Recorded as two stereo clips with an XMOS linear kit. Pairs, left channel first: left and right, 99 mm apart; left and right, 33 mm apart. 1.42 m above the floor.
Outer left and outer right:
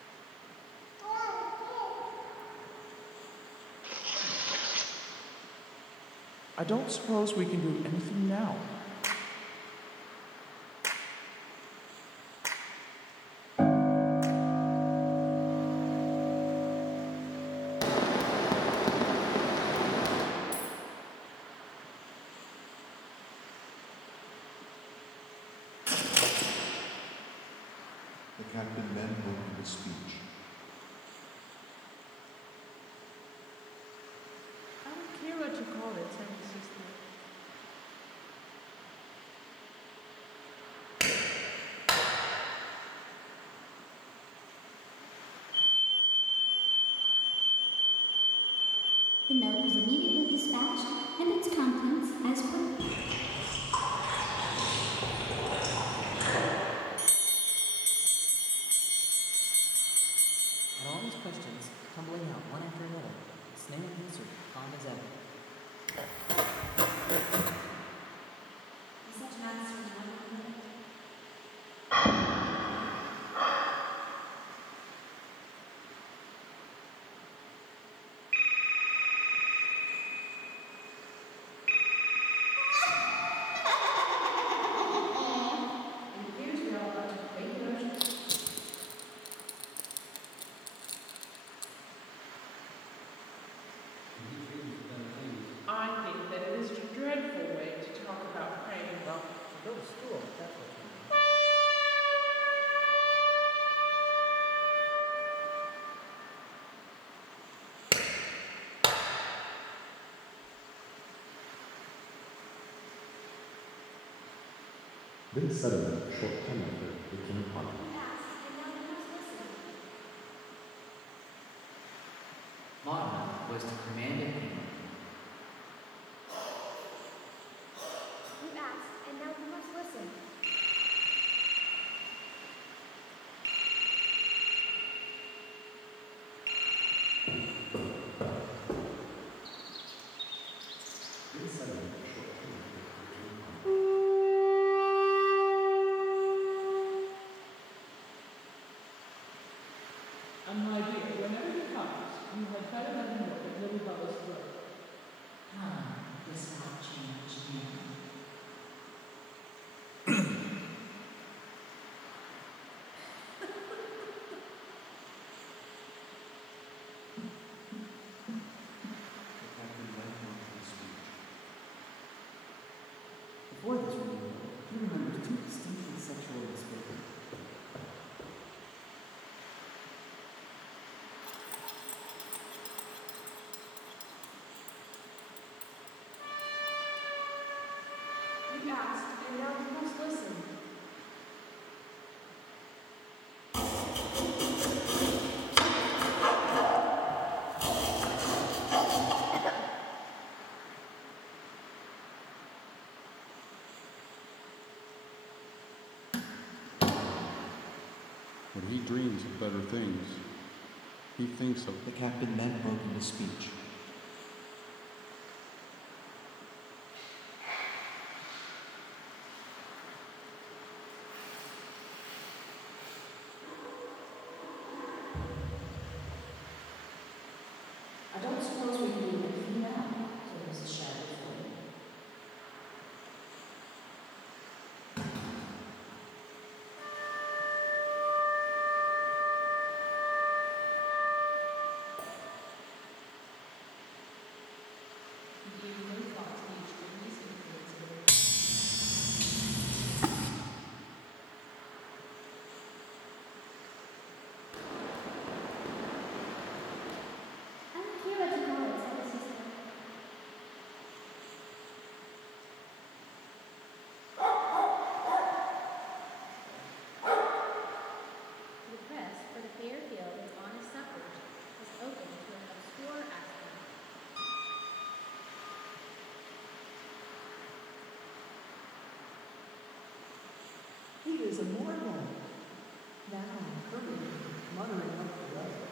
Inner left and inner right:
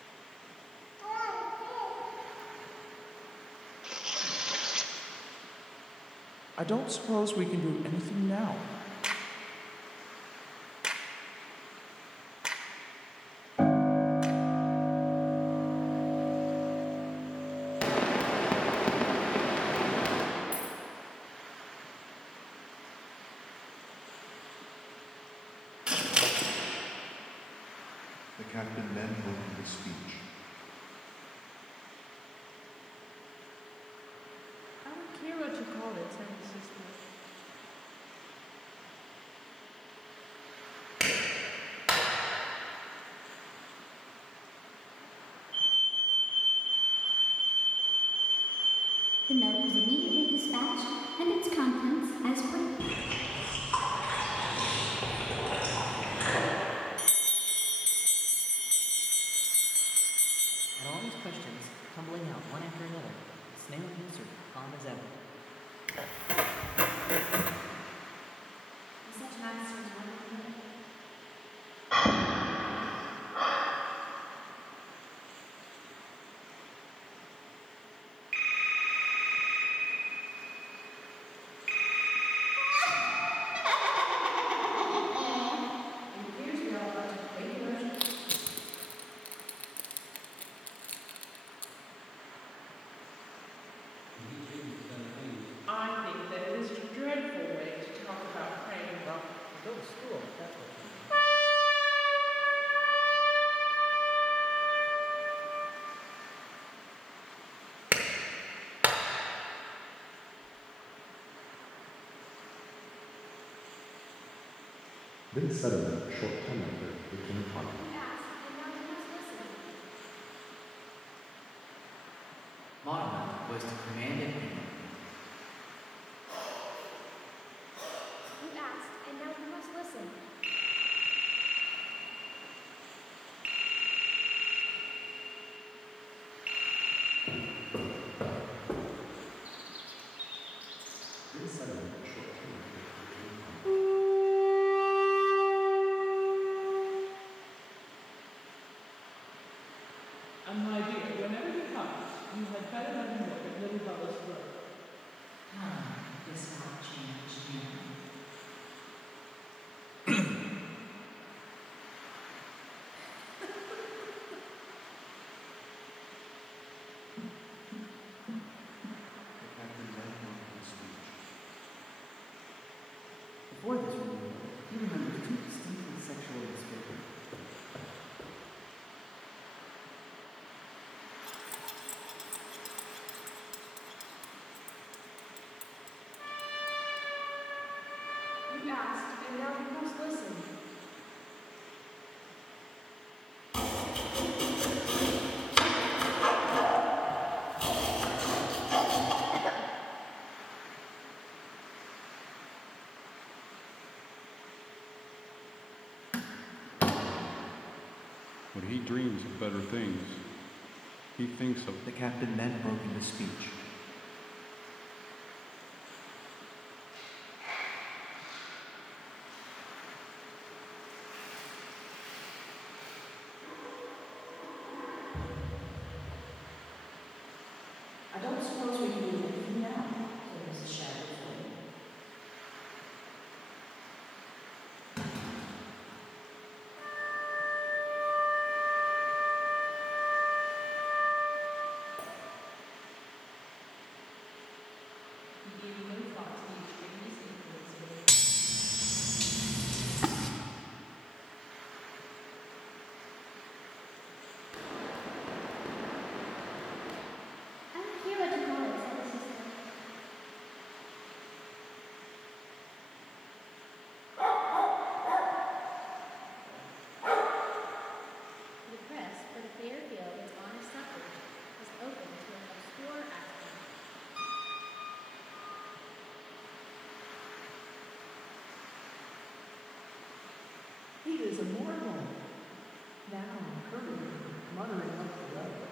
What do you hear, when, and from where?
1.0 s a child speaking: 45° left (ahead or behind), 2 m
3.8 s tearing paper: 15° right (ahead or behind), 0.6 m
6.6 s a woman speaking: 5° left (ahead or behind), 0.8 m
9.0 s a crack: 25° right (ahead or behind), 0.6 m
13.6 s a piano: 5° left (ahead or behind), 2 m
17.8 s a pop: 40° left (ahead or behind), 1.3 m
20.5 s a dropped coin: 45° right (ahead or behind), 1.9 m
25.9 s scissors: 25° right (ahead or behind), 1.1 m
28.4 s a man speaking: 70° left (ahead or behind), 1.5 m
34.9 s a woman speaking: centre (ahead or behind), 1.1 m
41.0 s a clap: 5° right (ahead or behind), 3 m
45.5 s a fire alarm: 35° left (ahead or behind), 4.5 m
49.3 s a woman speaking: 80° left, 2 m
52.8 s chewing: 65° left (ahead or behind), 2.5 m
57.0 s a bell: 25° left (ahead or behind), 1.3 m
60.8 s a man speaking: 45° left (ahead or behind), 1.0 m
65.9 s a squeak: 55° right (ahead or behind), 0.6 m
69.1 s a woman speaking: 80° left, 3.5 m
71.9 s breathing: 20° left (ahead or behind), 1.2 m
78.3 s a phone ringing: 15° left (ahead or behind), 1.9 m
82.6 s laughter: 30° right (ahead or behind), 2 m
86.1 s a woman speaking: 5° left (ahead or behind), 4.5 m
87.9 s crushing: 50° left (ahead or behind), 0.6 m
94.1 s a man speaking: 5° right (ahead or behind), 4.5 m
95.7 s a woman speaking: 5° left (ahead or behind), 2.5 m
99.0 s a man speaking: 25° left (ahead or behind), 1.2 m
101.1 s a trumpet: 80° left, 0.9 m
107.9 s a clap: 65° right (ahead or behind), 0.9 m
110.4 s a whoosh: 80° left, 2.5 m
115.3 s a man speaking: 40° left (ahead or behind), 1.1 m
117.8 s a woman speaking: 80° left, 4 m
122.8 s a man speaking: 70° left (ahead or behind), 3 m
126.3 s a cough: 75° left (ahead or behind), 4 m
128.4 s a woman speaking: 15° left (ahead or behind), 1.0 m
130.4 s a phone ringing: 35° right (ahead or behind), 1.1 m
137.3 s footsteps: 65° left (ahead or behind), 5 m; by 138.8 s 70° left (ahead or behind), 3.5 m
139.4 s a bird: 55° right (ahead or behind), 1.3 m
141.3 s a man speaking: 20° right (ahead or behind), 3 m
143.7 s a flute: 10° left (ahead or behind), 0.6 m
150.4 s a woman speaking: 45° left (ahead or behind), 1.5 m
155.5 s a woman speaking: 85° left, 3 m
160.1 s throat clearing: 30° left (ahead or behind), 0.6 m
163.0 s a giggle: 5° right (ahead or behind), 1.7 m
167.2 s footsteps: 25° left (ahead or behind), 2.5 m; by 169.0 s 5° left (ahead or behind), 2 m
169.4 s a man speaking: 80° left, 2 m
173.5 s a man speaking: 75° left (ahead or behind), 2.0 m
176.9 s footsteps: 50° left (ahead or behind), 3 m; by 178.3 s 65° left (ahead or behind), 3.5 m
181.2 s cutlery clinking: 10° right (ahead or behind), 0.8 m
186.2 s a trumpet: 65° left (ahead or behind), 2.5 m
188.5 s a woman speaking: 50° left (ahead or behind), 2.5 m
193.5 s chopping: 30° left (ahead or behind), 1.9 m
199.3 s a cough: 10° left (ahead or behind), 0.5 m
206.1 s a door slam: 75° left (ahead or behind), 0.9 m
208.5 s a man speaking: 50° left (ahead or behind), 0.6 m
211.9 s a man speaking: 70° left (ahead or behind), 0.8 m
216.9 s a dropped coin: 15° left (ahead or behind), 4.5 m
223.4 s a dropped coin: 10° right (ahead or behind), 2.5 m
225.1 s a thud: 20° right (ahead or behind), 1.2 m
228.1 s a woman speaking: 50° left (ahead or behind), 3.5 m
235.0 s a clunk: 10° left (ahead or behind), 3 m
236.8 s a flute: 45° right (ahead or behind), 3 m
242.0 s a clink: 65° left (ahead or behind), 3 m
245.4 s a woman speaking: 70° left (ahead or behind), 3 m
248.1 s a chime: 15° left (ahead or behind), 1.0 m
250.0 s a splash: 20° right (ahead or behind), 0.6 m
254.5 s a pop: 20° right (ahead or behind), 3.5 m
257.7 s a woman speaking: 15° right (ahead or behind), 4 m
264.2 s a dog barking: 55° left (ahead or behind), 1.6 m
268.7 s a woman speaking: 10° right (ahead or behind), 1.6 m
274.2 s a piano: 40° right (ahead or behind), 4 m
281.1 s a woman speaking: 35° right (ahead or behind), 1.6 m